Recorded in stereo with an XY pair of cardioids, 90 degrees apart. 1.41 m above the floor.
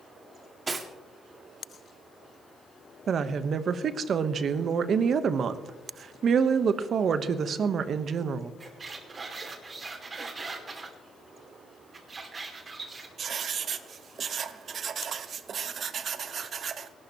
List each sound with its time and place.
0.7 s cutlery clinking: 35° right, 1.9 m
3.1 s a woman speaking: 60° right, 1.0 m
8.6 s a squeak: 35° right, 2.5 m
13.2 s writing: 55° right, 0.8 m